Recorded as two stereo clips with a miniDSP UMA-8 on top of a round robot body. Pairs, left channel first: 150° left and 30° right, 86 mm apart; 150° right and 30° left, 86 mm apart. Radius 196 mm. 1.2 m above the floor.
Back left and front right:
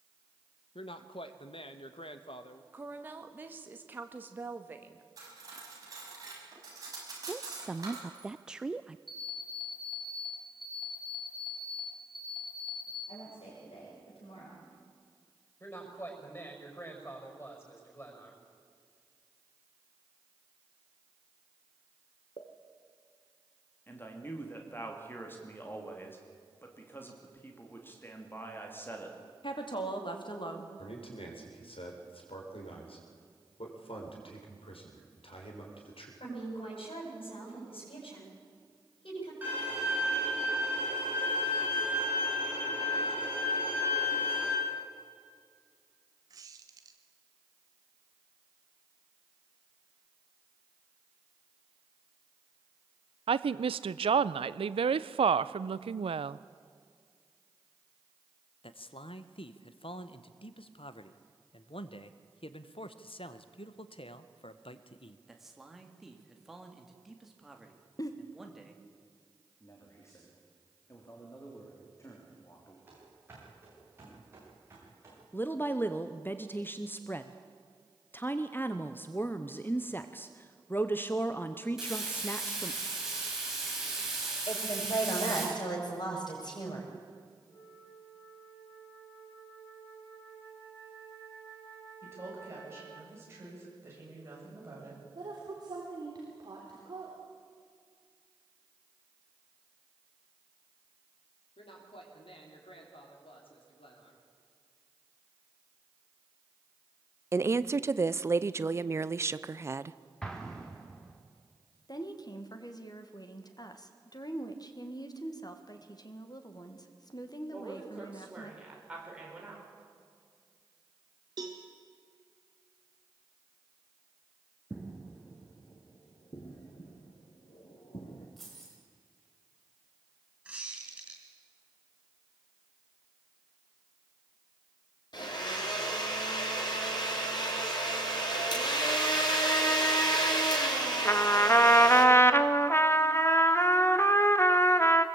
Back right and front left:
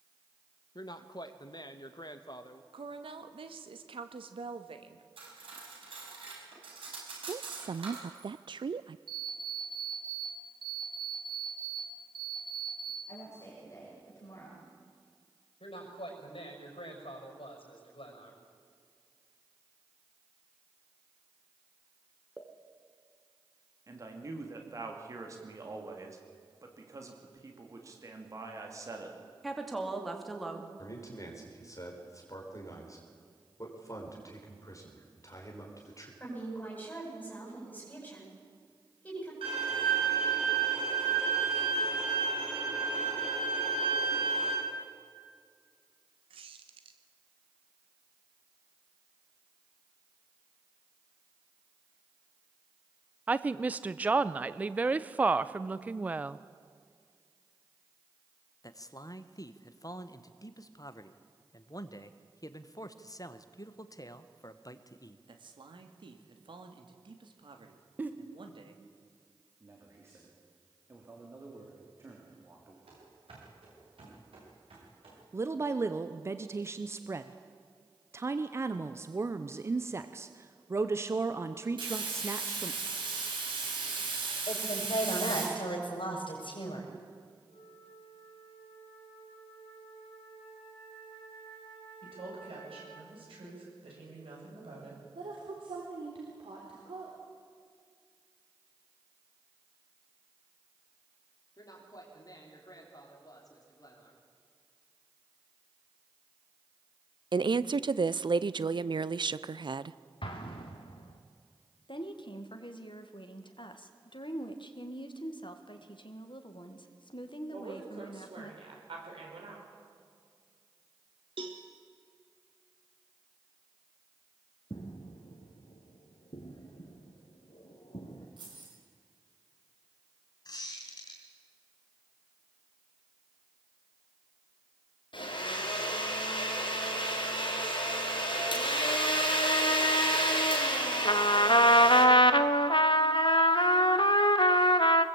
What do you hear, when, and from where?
0.8 s a man speaking: 170° left, 1.2 m
2.7 s a woman speaking: 40° left, 1.6 m
5.2 s cutlery clinking: 20° left, 5.5 m
7.3 s a woman speaking: 50° left, 0.5 m
9.1 s an alarm clock: 60° left, 5.5 m
13.1 s a woman speaking: 150° left, 5.5 m
15.6 s a man speaking: 145° right, 5.5 m
22.4 s a pop: 115° left, 1.0 m
23.9 s a man speaking: 85° left, 3 m
29.4 s a woman speaking: 120° left, 2.5 m
30.8 s a man speaking: 155° left, 4.5 m
36.2 s a woman speaking: 140° left, 9 m
39.4 s a violin: 40° left, 8.5 m
46.3 s a squeak: 20° left, 0.5 m
53.3 s a woman speaking: 45° right, 0.5 m
58.6 s a man speaking: 165° left, 1.1 m
65.3 s a man speaking: 55° left, 2.5 m
68.0 s a giggle: 100° left, 1.2 m
69.6 s a man speaking: 90° left, 3.5 m
72.9 s running footsteps: 35° left, 9.5 m; by 75.2 s 30° left, 10.5 m
75.3 s a woman speaking: 85° left, 1.0 m
81.8 s frying: 55° left, 6 m
84.5 s a woman speaking: 170° right, 6 m
87.5 s a flute: 150° right, 2 m
92.0 s a woman speaking: 30° left, 8.5 m
95.2 s a woman speaking: 15° left, 3.5 m
101.6 s a man speaking: 165° left, 4.5 m
107.3 s a woman speaking: 25° left, 0.9 m
110.2 s an explosion: 125° right, 1.2 m
111.9 s a woman speaking: 170° right, 1.9 m
117.5 s a woman speaking: 45° left, 6 m
121.4 s a cowbell: 15° left, 0.8 m
124.7 s footsteps: 115° right, 1.4 m; by 128.3 s 175° left, 4 m
128.4 s keys jangling: 65° left, 6.5 m
130.4 s a squeak: 110° right, 3 m
135.1 s a blender: 170° right, 3.5 m
141.1 s a trumpet: 150° right, 1.0 m